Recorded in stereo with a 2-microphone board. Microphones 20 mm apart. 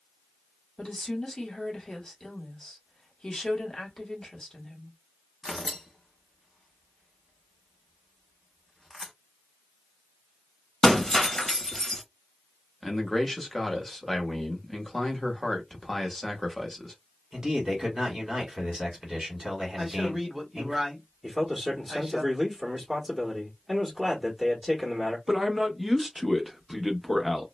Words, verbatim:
But as soon as he heard of his illness, he showed an active interest in him. And the gracious goddess, I ween, inclined her heart to pious sacrifices. Indeed, they could not unite for this expedition till they had I shall read what you write. He felt a certain sense shall... of relief from responsibility, and was glad that they had taken the matter. But I am not used to it, pleaded poor Al.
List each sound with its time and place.
0.8 s a woman speaking: 35° left (ahead or behind), 1.3 m
5.4 s tearing paper: 5° left (ahead or behind), 1.6 m
10.8 s breaking glass: 30° left (ahead or behind), 0.8 m
12.8 s a man speaking: 10° left (ahead or behind), 1.0 m
17.3 s a man speaking: 40° right (ahead or behind), 1.5 m
19.8 s a man speaking: 25° right (ahead or behind), 1.3 m
21.2 s a man speaking: 10° right (ahead or behind), 0.9 m
25.3 s a man speaking: 20° right (ahead or behind), 0.7 m